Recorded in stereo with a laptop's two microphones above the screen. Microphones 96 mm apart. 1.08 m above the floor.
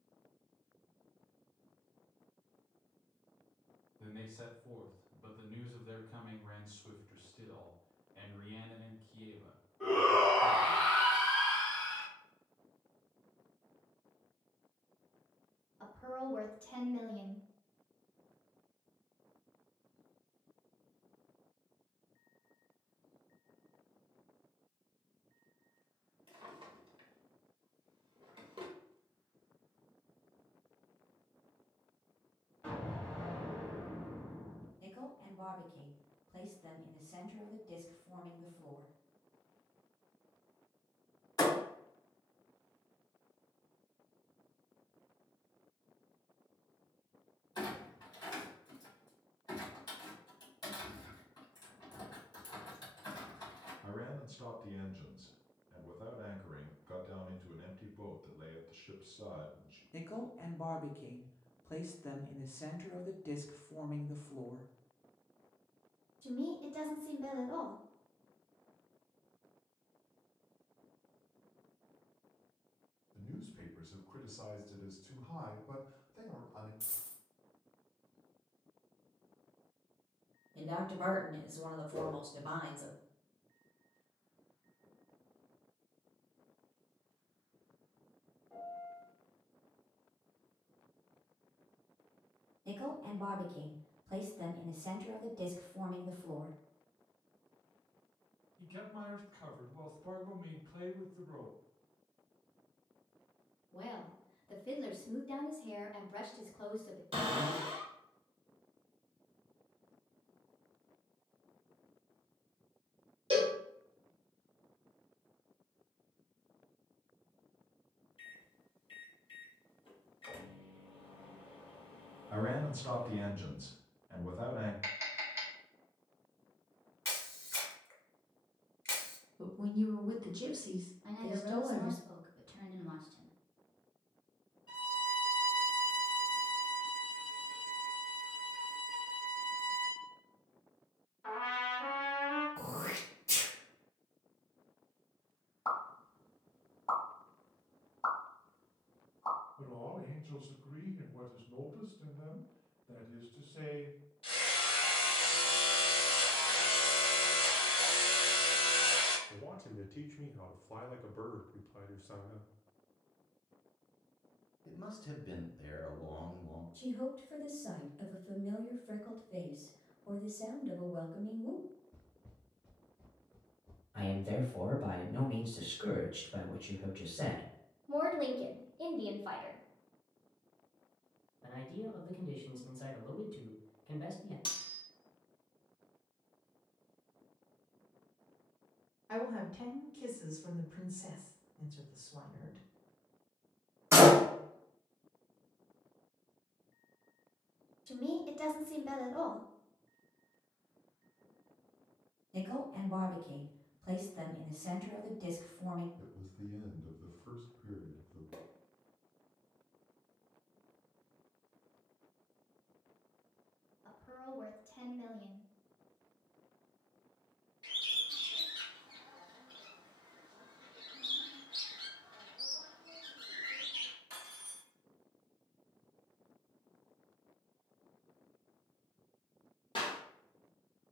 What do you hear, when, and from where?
4.0 s a man speaking: 25° right (ahead or behind), 1.1 m
9.8 s a shout: 5° right (ahead or behind), 1.3 m
15.8 s a woman speaking: 10° left (ahead or behind), 1.0 m
26.3 s a drawer: 70° right (ahead or behind), 0.7 m
32.6 s an explosion: 15° left (ahead or behind), 1.1 m
34.8 s a woman speaking: 40° left (ahead or behind), 1.1 m
41.4 s a thud: 40° left (ahead or behind), 0.9 m
47.5 s a clunk: 45° left (ahead or behind), 1.1 m
53.8 s a man speaking: 15° right (ahead or behind), 1.6 m
59.9 s a woman speaking: 25° left (ahead or behind), 0.5 m
66.2 s a woman speaking: 25° right (ahead or behind), 1.3 m
73.1 s a man speaking: 30° left (ahead or behind), 1.0 m
76.8 s a dropped coin: 30° right (ahead or behind), 0.8 m
80.5 s a woman speaking: 85° right, 0.8 m
81.9 s a whoosh: 10° right (ahead or behind), 1.6 m
88.5 s a piano: 5° right (ahead or behind), 1.4 m
92.7 s a woman speaking: 35° right (ahead or behind), 1.3 m
98.6 s a man speaking: 40° right (ahead or behind), 1.2 m
103.7 s a woman speaking: 55° left (ahead or behind), 1.0 m
107.1 s a cupboard door: 70° right (ahead or behind), 1.0 m
113.3 s a cowbell: 75° right (ahead or behind), 0.9 m
118.2 s a microwave: 65° left (ahead or behind), 0.8 m
122.3 s a man speaking: 25° right (ahead or behind), 0.9 m
124.8 s tapping: 25° right (ahead or behind), 0.7 m
127.0 s a camera shutter: 25° left (ahead or behind), 1.1 m
129.4 s a woman speaking: 45° right (ahead or behind), 0.7 m
131.0 s a woman speaking: 20° right (ahead or behind), 0.9 m
134.7 s a violin: 55° left (ahead or behind), 1.0 m
141.2 s a trumpet: 10° left (ahead or behind), 0.9 m
142.6 s throat clearing: 30° left (ahead or behind), 0.6 m
145.7 s a pop: 35° left (ahead or behind), 1.0 m
149.6 s a man speaking: 65° left (ahead or behind), 0.9 m
154.2 s hammering: 70° left (ahead or behind), 0.7 m
159.3 s a man speaking: 30° left (ahead or behind), 0.7 m
164.7 s a man speaking: 45° left (ahead or behind), 0.7 m
166.7 s a woman speaking: 20° left (ahead or behind), 1.1 m
171.9 s footsteps: 20° left (ahead or behind), 1.3 m; by 173.8 s 30° right (ahead or behind), 1.2 m
173.9 s a man speaking: 15° right (ahead or behind), 1.2 m
177.9 s a woman speaking: 50° right (ahead or behind), 0.8 m
181.4 s a man speaking: 50° left (ahead or behind), 1.1 m
184.4 s cutlery clinking: 55° left (ahead or behind), 0.5 m
189.1 s a woman speaking: 15° right (ahead or behind), 1.2 m
193.9 s a door slam: 30° right (ahead or behind), 0.6 m
197.9 s a woman speaking: 5° left (ahead or behind), 0.6 m
202.3 s a woman speaking: 40° right (ahead or behind), 1.3 m
206.0 s a man speaking: 20° right (ahead or behind), 1.5 m
208.3 s a pop: 10° right (ahead or behind), 0.6 m
213.8 s a woman speaking: 25° left (ahead or behind), 0.7 m
217.6 s a bird: 55° right (ahead or behind), 0.6 m
224.1 s cutlery clinking: 30° right (ahead or behind), 1.2 m
229.8 s a clap: 60° left (ahead or behind), 0.8 m